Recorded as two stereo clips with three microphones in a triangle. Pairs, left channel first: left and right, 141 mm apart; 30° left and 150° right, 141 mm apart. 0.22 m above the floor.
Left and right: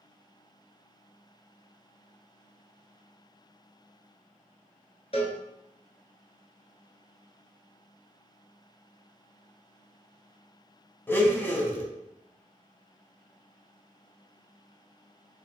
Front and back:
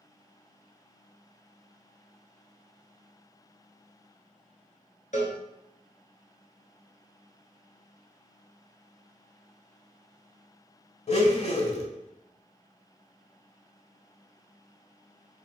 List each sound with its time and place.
5.1 s a cowbell: 50° left, 1.0 m
11.1 s a blender: 20° left, 0.7 m